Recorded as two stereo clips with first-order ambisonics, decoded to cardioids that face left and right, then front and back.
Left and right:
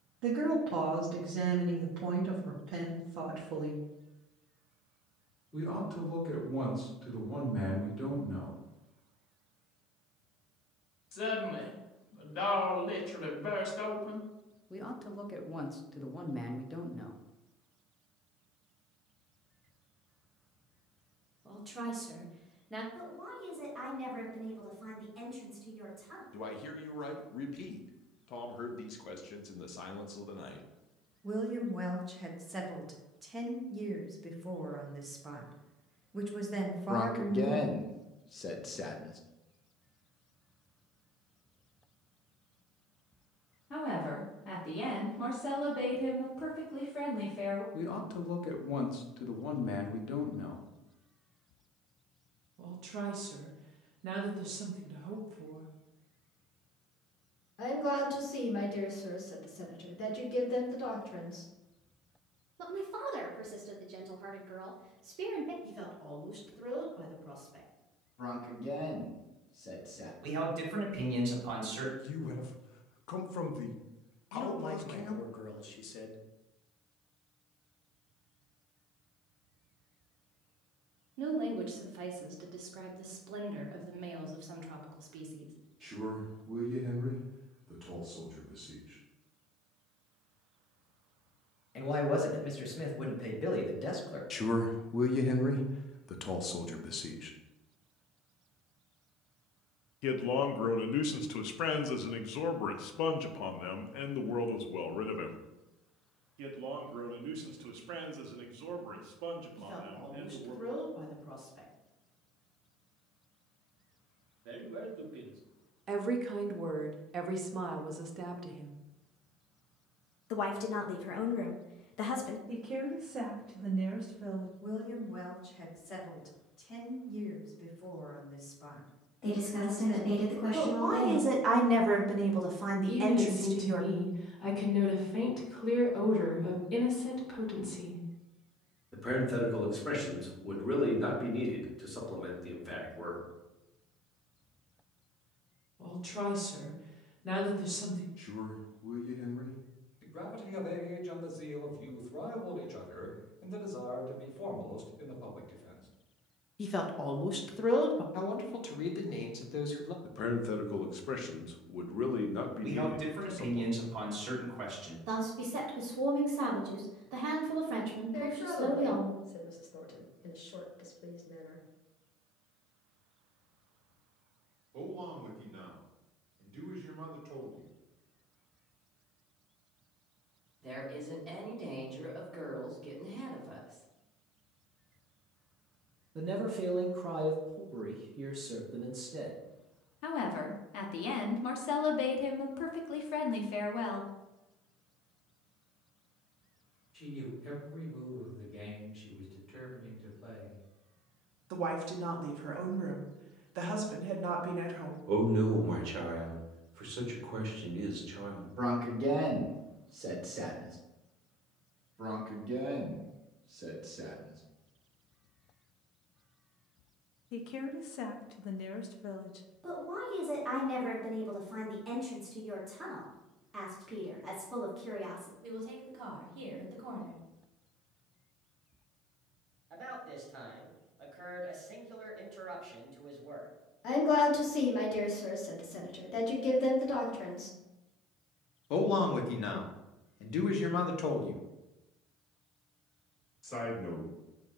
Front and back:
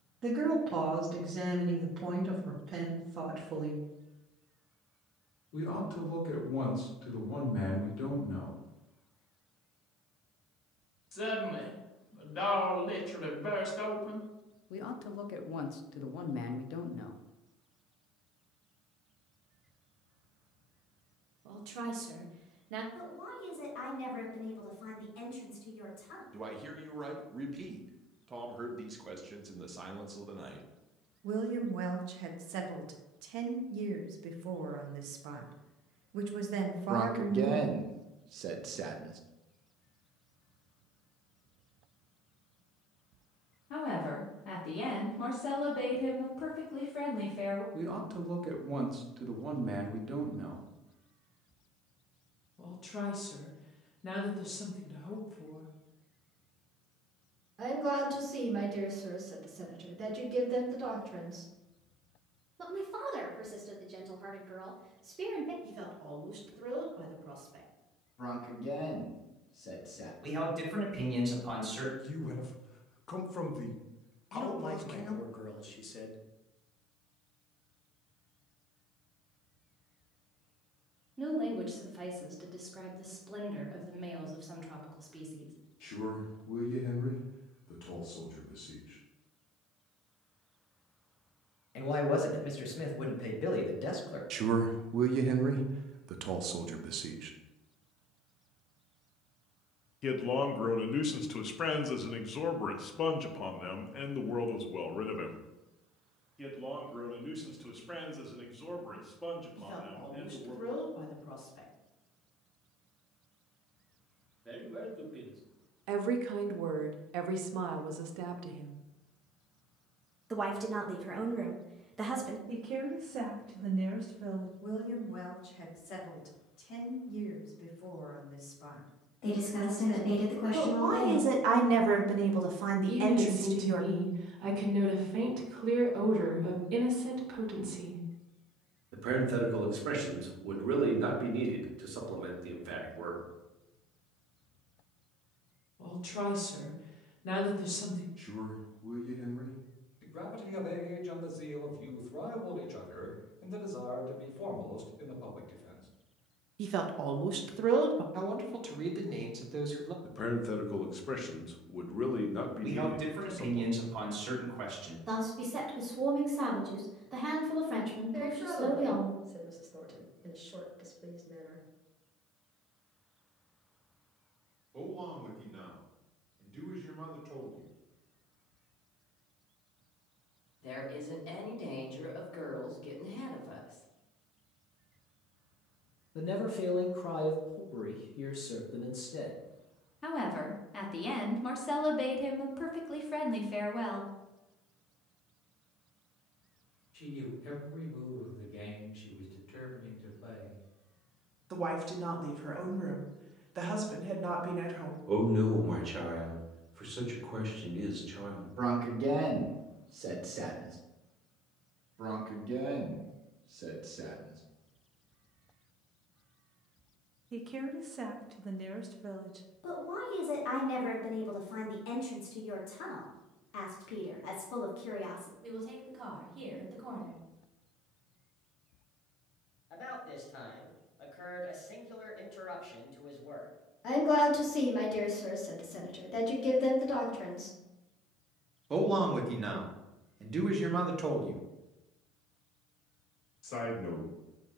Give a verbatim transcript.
The girl paused, examining the point of her pen thoughtfully. We ought to look at once to the one man we don't know. Suddenly, the door literally burst open. We ought to look at once to the one man we don't know. I'll try, sir. Now, but why is it I never have been able to find the entrance to your tub? Do I hear you right? Repeat. Tom heard these questions in the silence of the night. William Welch had settled ten years before on this spot, which was then far removed. Rock again, said Sadness. However, at the end, Marcella bade him a perfectly friendly farewell. We ought to look at once to the one man we don't know. I'll try, sir, now that there's something to hope for. I am glad to see, my dear sir, said the senator, that you give them the doctrines. But my father, persisted the gentle-hearted girl. Spear and Becky felt almost thrilled by the prospect. Drunk again, said Seth. We held different opinions upon certain... You have come from the... You don't like my poor girls, she said. No language suffices to describe the splendor of the males of some tropical species. Sure, will you, Henry? The tall soldier beseeched. And why was it that Mister Smith wouldn't pay Billy, the desk clerk? Sure, will you, Henry? The tall soldier beseeched. He had long grown a nuisance to his friends as an exorbitant sponge upon them, and the world was well rid of him. He had long grown a nuisance to his friends as an exorbitant sponge upon them, and the world was thrilled by the prospect. Very well, Lupins. Every kind word, every smile was a stab to him. The wife did not leave her own room. The husband... He carried a sack to the nearest village. William Welch had settled ten years before on this spot. They discussed and debated the question. But why is it I never have been able to find the Even entrance to your... Me, I can note a faint, clear odor of innocent potency. The parenthetical expressions would really not be needed to supplement the emphatic word. I'll try, sir, now that there's something... Sure, will you, Henry? The gravity of age and the zeal of youth rivaled each other in the desire to be foremost in the public defense. He felt almost thrilled. How wonderful to read the names of those who loved. The parenthetical expressions would really not be... We held different opinions upon certain questions. Thus, beset with swarming savages, the handful of Frenchmen pushed slowly on, said Missus Thornton, in a short, displeased manner. Go on with you now, and do as your mother told you. There isn't any danger of girls getting ahead of us. The never-failing cry of Popery here served them instead. However, at the end, Marcella bade him a perfectly friendly farewell. She knew every move of the game she was determining to play. The wife did not leave her own room. The husband had not been at home. Oh no, my child, for such a question is charming. Drunk again, said Sadness. Drunk again, said Sadness. He carried a sack to the nearest village. But why is it I never have been able to find the entrance to your tunnel? Asked Peter, as full of curiosity. We will take the car, here at the corner. About this time occurred a singular interruption to his work. I am glad to see, my dear sir, said the senator, that you give them the doctrines. Go along with you now, and do as your mother told you. Side note,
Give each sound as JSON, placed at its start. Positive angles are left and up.
{"t": 0.2, "sound": "a woman speaking", "azimuth_deg": -120, "distance_m": 0.9}
{"t": 5.5, "sound": "a man speaking", "azimuth_deg": 5, "distance_m": 2.0}
{"t": 11.1, "sound": "a woman speaking", "azimuth_deg": 50, "distance_m": 2.0}
{"t": 14.7, "sound": "a man speaking", "azimuth_deg": 10, "distance_m": 0.5}
{"t": 21.4, "sound": "a woman speaking", "azimuth_deg": -170, "distance_m": 1.0}
{"t": 22.9, "sound": "a woman speaking", "azimuth_deg": -10, "distance_m": 2.5}
{"t": 26.3, "sound": "a man speaking", "azimuth_deg": 110, "distance_m": 0.6}
{"t": 31.2, "sound": "a woman speaking", "azimuth_deg": -165, "distance_m": 0.8}
{"t": 36.9, "sound": "a man speaking", "azimuth_deg": 155, "distance_m": 0.6}
{"t": 43.7, "sound": "a woman speaking", "azimuth_deg": 30, "distance_m": 1.1}
{"t": 47.7, "sound": "a man speaking", "azimuth_deg": 120, "distance_m": 0.7}
{"t": 52.6, "sound": "a woman speaking", "azimuth_deg": -65, "distance_m": 0.8}
{"t": 57.6, "sound": "a woman speaking", "azimuth_deg": 120, "distance_m": 1.0}
{"t": 62.6, "sound": "a woman speaking", "azimuth_deg": -115, "distance_m": 0.8}
{"t": 65.6, "sound": "a woman speaking", "azimuth_deg": -170, "distance_m": 1.6}
{"t": 68.2, "sound": "a man speaking", "azimuth_deg": 55, "distance_m": 1.9}
{"t": 70.2, "sound": "a man speaking", "azimuth_deg": -105, "distance_m": 1.5}
{"t": 72.0, "sound": "a man speaking", "azimuth_deg": 60, "distance_m": 0.6}
{"t": 74.3, "sound": "a man speaking", "azimuth_deg": 55, "distance_m": 0.8}
{"t": 81.2, "sound": "a woman speaking", "azimuth_deg": -100, "distance_m": 1.2}
{"t": 85.8, "sound": "a man speaking", "azimuth_deg": -15, "distance_m": 0.9}
{"t": 91.8, "sound": "a man speaking", "azimuth_deg": 30, "distance_m": 1.2}
{"t": 94.3, "sound": "a man speaking", "azimuth_deg": 145, "distance_m": 0.5}
{"t": 100.0, "sound": "a man speaking", "azimuth_deg": 60, "distance_m": 0.5}
{"t": 106.4, "sound": "a man speaking", "azimuth_deg": -90, "distance_m": 1.0}
{"t": 109.5, "sound": "a woman speaking", "azimuth_deg": 15, "distance_m": 2.0}
{"t": 114.5, "sound": "a man speaking", "azimuth_deg": -95, "distance_m": 1.0}
{"t": 115.9, "sound": "a woman speaking", "azimuth_deg": -155, "distance_m": 0.6}
{"t": 120.3, "sound": "a woman speaking", "azimuth_deg": 105, "distance_m": 0.5}
{"t": 122.5, "sound": "a woman speaking", "azimuth_deg": -145, "distance_m": 0.9}
{"t": 124.6, "sound": "a woman speaking", "azimuth_deg": 30, "distance_m": 2.0}
{"t": 129.2, "sound": "a woman speaking", "azimuth_deg": 30, "distance_m": 1.5}
{"t": 130.5, "sound": "a woman speaking", "azimuth_deg": -160, "distance_m": 0.7}
{"t": 132.9, "sound": "a woman speaking", "azimuth_deg": 150, "distance_m": 1.2}
{"t": 138.9, "sound": "a man speaking", "azimuth_deg": 175, "distance_m": 1.3}
{"t": 145.8, "sound": "a woman speaking", "azimuth_deg": 5, "distance_m": 1.9}
{"t": 148.2, "sound": "a man speaking", "azimuth_deg": 80, "distance_m": 0.7}
{"t": 150.0, "sound": "a man speaking", "azimuth_deg": 45, "distance_m": 2.0}
{"t": 156.6, "sound": "a woman speaking", "azimuth_deg": 155, "distance_m": 0.6}
{"t": 158.1, "sound": "a man speaking", "azimuth_deg": 120, "distance_m": 0.8}
{"t": 160.0, "sound": "a man speaking", "azimuth_deg": 60, "distance_m": 0.6}
{"t": 162.6, "sound": "a man speaking", "azimuth_deg": -145, "distance_m": 1.4}
{"t": 165.1, "sound": "a woman speaking", "azimuth_deg": -110, "distance_m": 1.6}
{"t": 168.1, "sound": "a woman speaking", "azimuth_deg": 90, "distance_m": 1.0}
{"t": 174.7, "sound": "a man speaking", "azimuth_deg": -115, "distance_m": 1.5}
{"t": 180.6, "sound": "a woman speaking", "azimuth_deg": -10, "distance_m": 1.7}
{"t": 186.2, "sound": "a man speaking", "azimuth_deg": -25, "distance_m": 0.7}
{"t": 190.0, "sound": "a woman speaking", "azimuth_deg": 70, "distance_m": 0.9}
{"t": 196.9, "sound": "a man speaking", "azimuth_deg": 5, "distance_m": 2.0}
{"t": 201.5, "sound": "a woman speaking", "azimuth_deg": -120, "distance_m": 1.1}
{"t": 205.1, "sound": "a man speaking", "azimuth_deg": -110, "distance_m": 1.5}
{"t": 208.6, "sound": "a man speaking", "azimuth_deg": -145, "distance_m": 1.5}
{"t": 212.0, "sound": "a man speaking", "azimuth_deg": -145, "distance_m": 1.7}
{"t": 217.3, "sound": "a woman speaking", "azimuth_deg": 115, "distance_m": 0.5}
{"t": 219.6, "sound": "a woman speaking", "azimuth_deg": -10, "distance_m": 0.9}
{"t": 225.4, "sound": "a woman speaking", "azimuth_deg": -115, "distance_m": 1.8}
{"t": 229.7, "sound": "a man speaking", "azimuth_deg": -40, "distance_m": 1.4}
{"t": 233.8, "sound": "a woman speaking", "azimuth_deg": 45, "distance_m": 1.4}
{"t": 238.7, "sound": "a man speaking", "azimuth_deg": 115, "distance_m": 0.8}
{"t": 243.4, "sound": "a man speaking", "azimuth_deg": 20, "distance_m": 2.0}